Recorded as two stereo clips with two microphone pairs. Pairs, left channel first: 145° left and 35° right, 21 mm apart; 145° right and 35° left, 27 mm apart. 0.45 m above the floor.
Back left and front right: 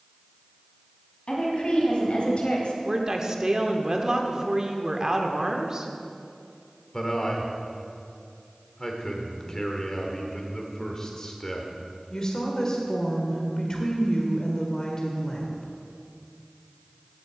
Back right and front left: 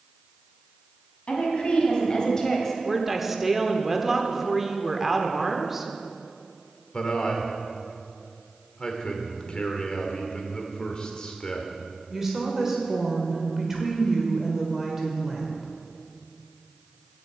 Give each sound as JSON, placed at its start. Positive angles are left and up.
{"t": 1.3, "sound": "a woman speaking", "azimuth_deg": 175, "distance_m": 3.5}
{"t": 2.9, "sound": "a woman speaking", "azimuth_deg": -35, "distance_m": 1.0}
{"t": 6.9, "sound": "a man speaking", "azimuth_deg": -175, "distance_m": 1.5}
{"t": 12.1, "sound": "a woman speaking", "azimuth_deg": 105, "distance_m": 1.5}